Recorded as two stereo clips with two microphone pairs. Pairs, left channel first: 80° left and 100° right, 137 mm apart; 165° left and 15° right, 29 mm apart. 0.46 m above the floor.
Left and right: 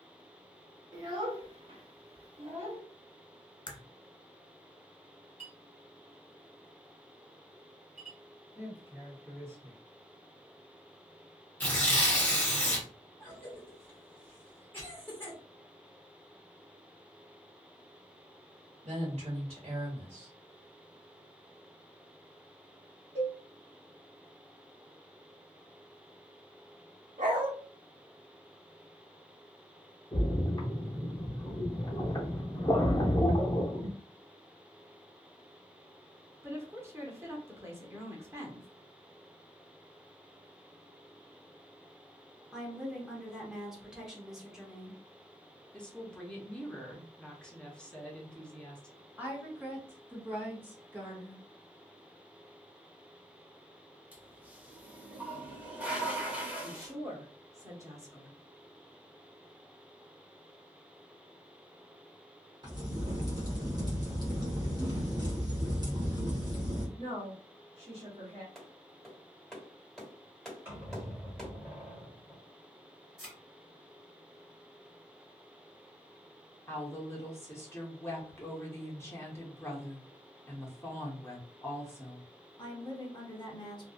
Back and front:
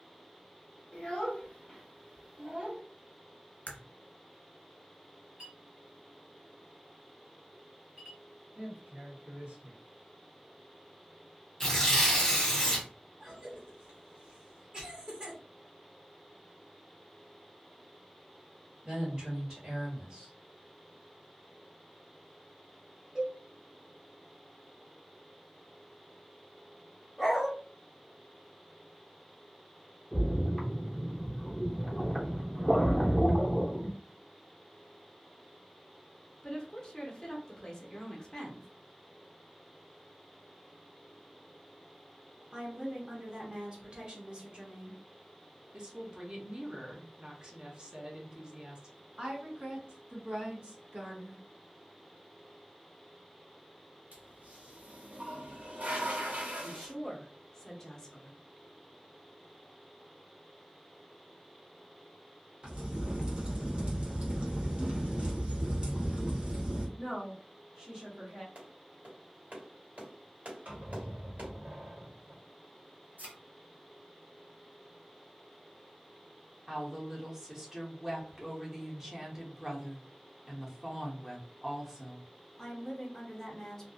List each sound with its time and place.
0.9 s a child speaking: 160° right, 1.2 m; by 2.8 s 80° right, 1.1 m
3.7 s a crack: 130° left, 0.6 m
5.4 s a clink: 75° right, 1.6 m
8.6 s a man speaking: 35° right, 1.4 m
11.6 s tearing paper: 125° left, 1.3 m
13.2 s a cough: 15° left, 1.0 m
18.8 s a woman speaking: 85° right, 1.6 m
23.1 s a cowbell: 100° right, 1.6 m
27.2 s a dog barking: 110° right, 0.8 m
30.1 s a splash: 70° left, 0.6 m
36.4 s a woman speaking: 155° right, 0.8 m
42.5 s a woman speaking: 20° right, 0.7 m
45.7 s a woman speaking: 5° left, 0.7 m
49.2 s a woman speaking: 35° right, 1.2 m
54.1 s a toilet flushing: 25° right, 0.7 m
56.6 s a woman speaking: 145° right, 0.8 m
62.6 s a crack: 55° right, 1.0 m
67.0 s a woman speaking: 80° right, 1.5 m
68.5 s a clap: 5° right, 1.7 m
70.7 s a squeak: 30° right, 1.5 m
73.2 s a thud: 15° right, 1.6 m
76.7 s a woman speaking: 40° left, 0.9 m
82.6 s a woman speaking: 95° left, 1.1 m